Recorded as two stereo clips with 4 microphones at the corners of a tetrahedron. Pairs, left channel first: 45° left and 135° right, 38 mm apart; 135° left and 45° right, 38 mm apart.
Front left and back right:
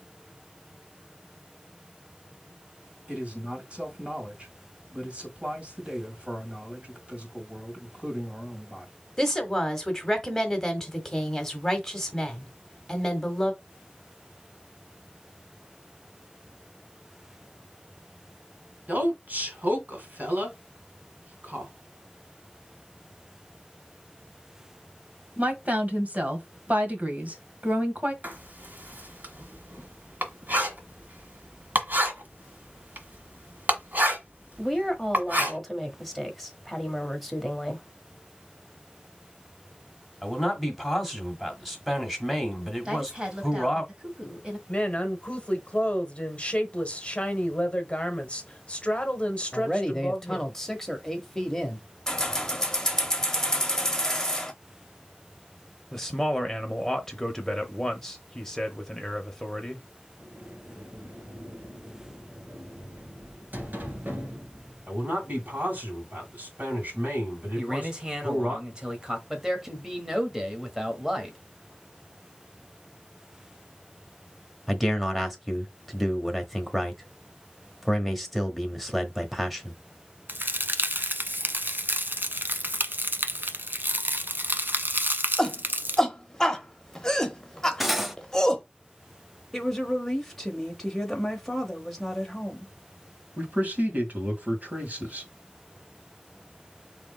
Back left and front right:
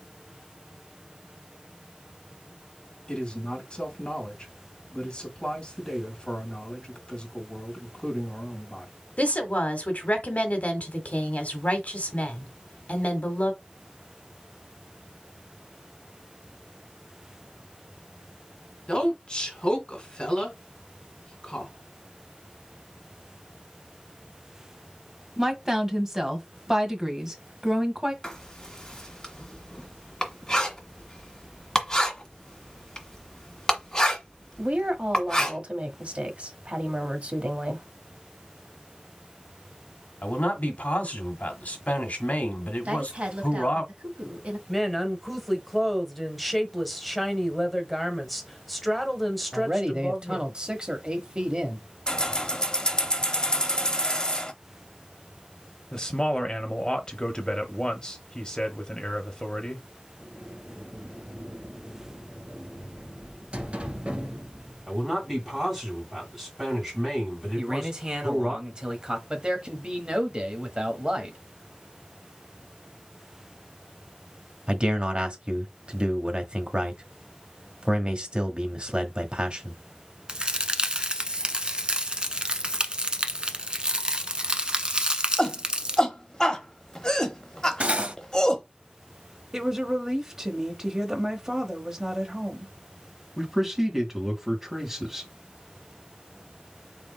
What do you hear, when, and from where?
3.1 s a man speaking: 175° right, 2 m
9.2 s a woman speaking: 125° left, 1.4 m
18.9 s a woman speaking: 165° right, 2 m
25.4 s a woman speaking: 120° right, 1.3 m
28.2 s writing: 160° right, 1.7 m
34.6 s a woman speaking: 45° right, 1.1 m
40.2 s a man speaking: 140° left, 1.5 m
42.9 s a woman speaking: 75° right, 1.8 m
44.7 s a woman speaking: 45° left, 1.1 m
49.5 s a man speaking: 25° right, 1.0 m
52.1 s keys jangling: 105° left, 0.9 m
55.9 s a man speaking: 110° left, 0.9 m
60.2 s a sliding door: 100° right, 1.7 m
64.9 s a man speaking: 125° right, 2 m
67.6 s a man speaking: 90° right, 1.3 m
69.3 s a man speaking: 70° right, 1.2 m
74.7 s a man speaking: 45° right, 1.1 m
80.3 s a crack: 110° right, 0.7 m
85.4 s a shout: 100° left, 0.9 m
87.8 s cutlery clinking: 55° right, 0.7 m
89.5 s a woman speaking: 30° right, 0.9 m
93.4 s a man speaking: 125° right, 1.8 m